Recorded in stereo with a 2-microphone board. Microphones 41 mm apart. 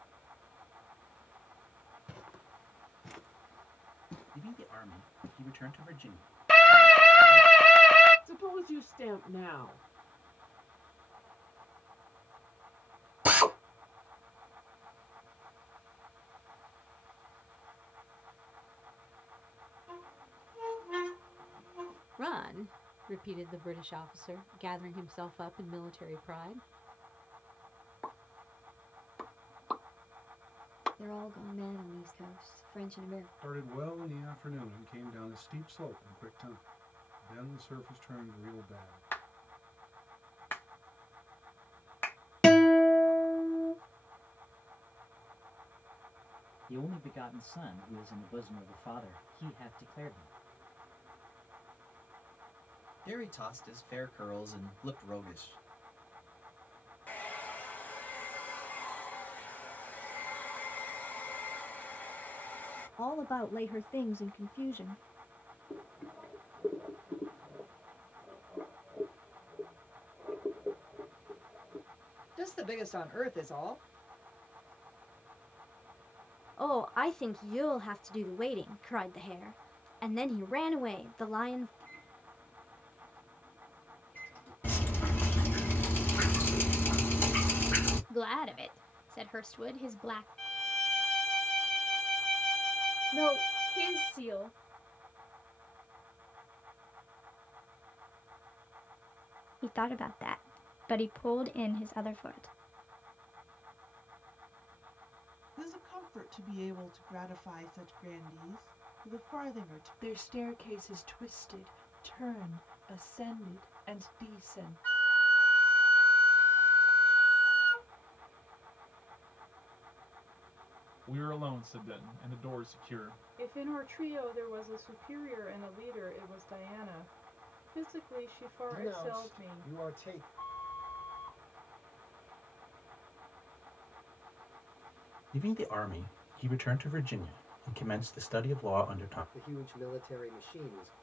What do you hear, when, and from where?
2.1 s footsteps: 20° right (ahead or behind), 1.2 m; by 5.3 s 45° left (ahead or behind), 1.7 m
4.3 s a man speaking: 70° left (ahead or behind), 1.5 m
6.5 s a scream: 15° left (ahead or behind), 0.6 m
8.3 s a woman speaking: 60° left (ahead or behind), 1.0 m
13.2 s a drill: 35° right (ahead or behind), 0.9 m
19.9 s a squeak: 30° right (ahead or behind), 0.7 m
22.2 s a woman speaking: 25° right (ahead or behind), 0.6 m
28.0 s a pop: 10° left (ahead or behind), 0.8 m
31.0 s a woman speaking: 25° left (ahead or behind), 0.9 m
33.4 s a man speaking: centre (ahead or behind), 1.6 m
39.1 s a clap: 60° left (ahead or behind), 0.8 m
42.4 s a guitar: 20° left (ahead or behind), 0.9 m
46.7 s a man speaking: 35° left (ahead or behind), 1.3 m
53.0 s a man speaking: 65° left (ahead or behind), 1.5 m
57.1 s a hair dryer: 40° left (ahead or behind), 0.9 m
63.0 s a woman speaking: 75° left (ahead or behind), 0.6 m
65.7 s boiling: 10° right (ahead or behind), 1.0 m
72.4 s a woman speaking: 20° left (ahead or behind), 0.9 m
76.6 s a woman speaking: 10° left (ahead or behind), 0.6 m
81.8 s a microwave: 40° left (ahead or behind), 1.5 m
84.6 s dripping: 60° left (ahead or behind), 1.4 m
88.1 s a woman speaking: 20° left (ahead or behind), 0.5 m
90.4 s a violin: 15° left (ahead or behind), 0.5 m
93.1 s a woman speaking: 45° left (ahead or behind), 1.1 m
99.6 s a woman speaking: 35° left (ahead or behind), 0.5 m
105.6 s a woman speaking: 5° right (ahead or behind), 1.2 m
110.0 s a woman speaking: 40° left (ahead or behind), 1.6 m
114.8 s a flute: 50° left (ahead or behind), 1.2 m
121.1 s a man speaking: 20° right (ahead or behind), 0.7 m
123.4 s a woman speaking: 80° right, 0.6 m
128.7 s a man speaking: 75° left (ahead or behind), 1.1 m
130.4 s a flute: 50° left (ahead or behind), 2.0 m
135.3 s a man speaking: 75° left (ahead or behind), 1.1 m
139.3 s a man speaking: 50° left (ahead or behind), 1.0 m